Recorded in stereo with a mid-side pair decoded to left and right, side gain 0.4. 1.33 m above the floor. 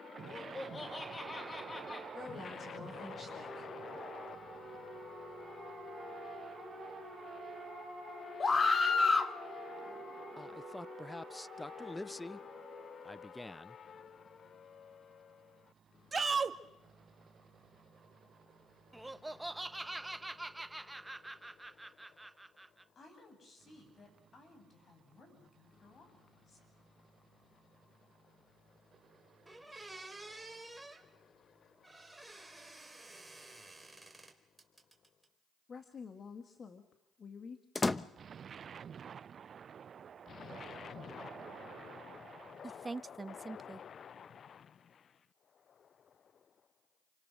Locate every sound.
0.2 s laughter: 20° left, 1.8 m
2.1 s a woman speaking: 45° left, 6.5 m
8.4 s a scream: 40° left, 2 m
10.4 s a man speaking: 15° left, 0.5 m
16.1 s a shout: 35° right, 1.9 m
18.9 s laughter: 15° right, 0.7 m
22.9 s a woman speaking: 45° left, 9.5 m
29.4 s a squeak: 10° right, 4 m
35.7 s a woman speaking: 50° left, 2 m
37.8 s a door slam: 25° left, 1.0 m
42.6 s a woman speaking: 25° right, 0.6 m